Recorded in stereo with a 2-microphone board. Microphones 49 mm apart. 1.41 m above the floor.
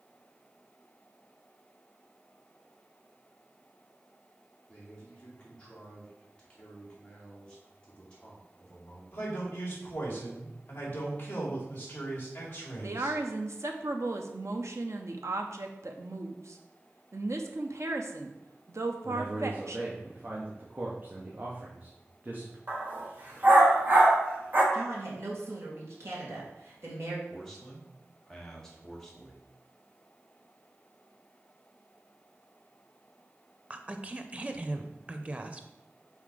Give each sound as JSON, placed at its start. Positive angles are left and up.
{"t": 4.7, "sound": "a man speaking", "side_deg": 15, "distance_m": 2.5}
{"t": 9.1, "sound": "a man speaking", "side_deg": 35, "distance_m": 3.0}
{"t": 12.8, "sound": "a woman speaking", "side_deg": -75, "distance_m": 0.8}
{"t": 19.0, "sound": "a man speaking", "side_deg": -40, "distance_m": 1.0}
{"t": 22.7, "sound": "a dog barking", "side_deg": -40, "distance_m": 1.8}
{"t": 24.7, "sound": "a woman speaking", "side_deg": -60, "distance_m": 2.5}
{"t": 27.3, "sound": "a man speaking", "side_deg": 10, "distance_m": 1.5}
{"t": 33.7, "sound": "a woman speaking", "side_deg": -25, "distance_m": 0.7}